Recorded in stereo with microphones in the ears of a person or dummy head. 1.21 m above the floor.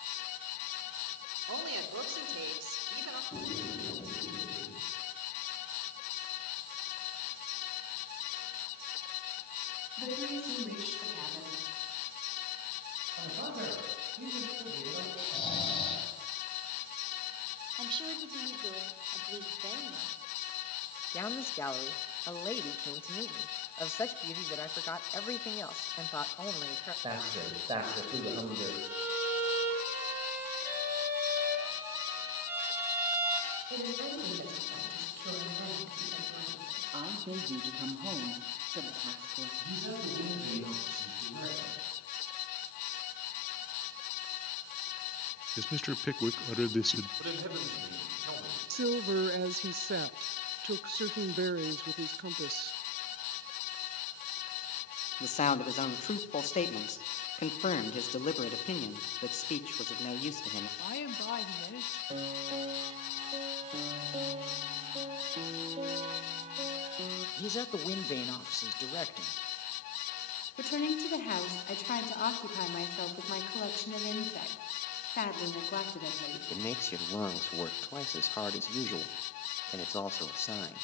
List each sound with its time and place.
1.5 s a woman speaking: 80° right, 3 m; by 3.2 s 75° right (ahead or behind), 4 m
3.3 s a splash: 30° left (ahead or behind), 9 m
10.0 s a woman speaking: centre (ahead or behind), 8.5 m
13.2 s a man speaking: 50° right (ahead or behind), 7 m
15.2 s snoring: 35° left (ahead or behind), 9.5 m
17.8 s a woman speaking: 25° right (ahead or behind), 3 m
21.1 s a man speaking: 20° left (ahead or behind), 1.6 m
27.0 s a man speaking: 25° right (ahead or behind), 4.5 m
28.8 s a violin: 10° right (ahead or behind), 8 m
33.7 s a woman speaking: 45° right (ahead or behind), 7.5 m
36.9 s a woman speaking: 25° right (ahead or behind), 2.5 m
39.6 s a man speaking: 80° right, 8.5 m
45.6 s a man speaking: 5° left (ahead or behind), 0.5 m
47.2 s a man speaking: 60° right (ahead or behind), 4 m
48.7 s a woman speaking: 40° right (ahead or behind), 0.5 m
55.2 s a man speaking: 30° left (ahead or behind), 1.4 m
60.8 s a woman speaking: 60° left (ahead or behind), 2 m
62.1 s a piano: 30° right (ahead or behind), 2.0 m
67.4 s a man speaking: 25° left (ahead or behind), 1.5 m
70.6 s a woman speaking: 40° left (ahead or behind), 2.5 m
76.5 s a man speaking: 20° left (ahead or behind), 1.1 m